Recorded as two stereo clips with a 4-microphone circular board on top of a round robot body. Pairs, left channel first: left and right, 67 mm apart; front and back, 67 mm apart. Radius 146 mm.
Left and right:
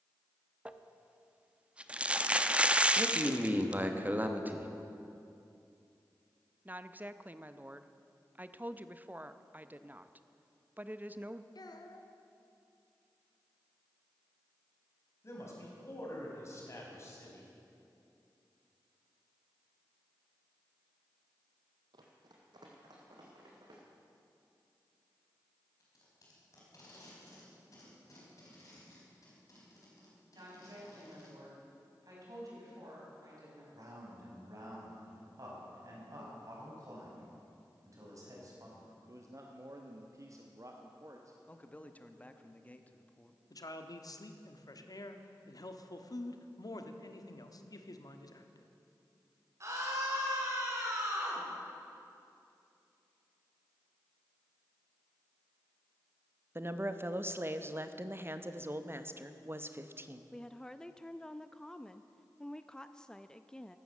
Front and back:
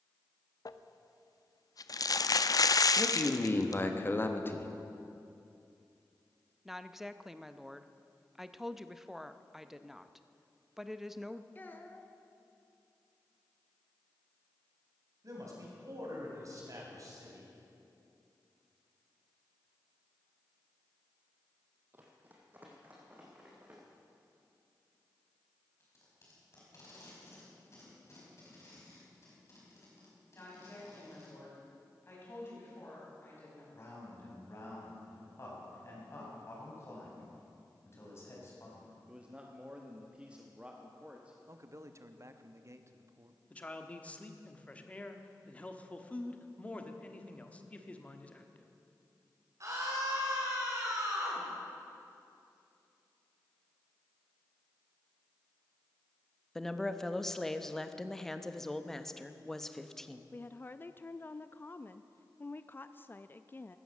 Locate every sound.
0.7 s crumpling: 20° right, 0.7 m
3.0 s a man speaking: 40° right, 1.5 m
6.7 s a woman speaking: 100° right, 0.7 m
11.6 s a child speaking: 65° left, 1.2 m
15.2 s a man speaking: 140° left, 4 m
21.9 s running footsteps: 115° right, 1.6 m; by 23.8 s 110° right, 4.5 m
25.8 s tape being pulled: 50° left, 5 m
30.3 s a woman speaking: 55° right, 5.5 m
33.7 s a man speaking: 50° right, 4.5 m
39.1 s a man speaking: 110° right, 1.3 m
41.5 s a man speaking: 155° left, 1.1 m
43.5 s a man speaking: 70° left, 1.3 m
49.6 s a scream: 135° right, 3 m
56.5 s a woman speaking: 80° right, 1.0 m
60.3 s a woman speaking: 20° left, 0.6 m